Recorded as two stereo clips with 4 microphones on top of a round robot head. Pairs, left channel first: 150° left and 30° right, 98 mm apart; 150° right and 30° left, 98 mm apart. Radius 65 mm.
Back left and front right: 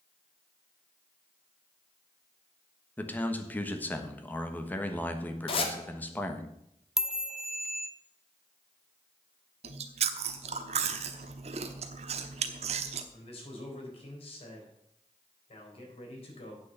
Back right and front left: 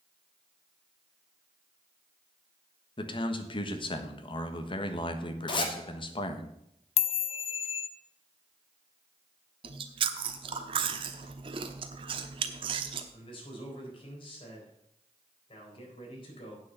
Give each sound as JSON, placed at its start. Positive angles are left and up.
{"t": 3.0, "sound": "a man speaking", "azimuth_deg": -145, "distance_m": 1.4}
{"t": 5.5, "sound": "a zipper", "azimuth_deg": 175, "distance_m": 2.0}
{"t": 7.0, "sound": "a chime", "azimuth_deg": -120, "distance_m": 0.5}
{"t": 9.6, "sound": "chewing", "azimuth_deg": -10, "distance_m": 0.8}
{"t": 13.1, "sound": "a man speaking", "azimuth_deg": 175, "distance_m": 4.0}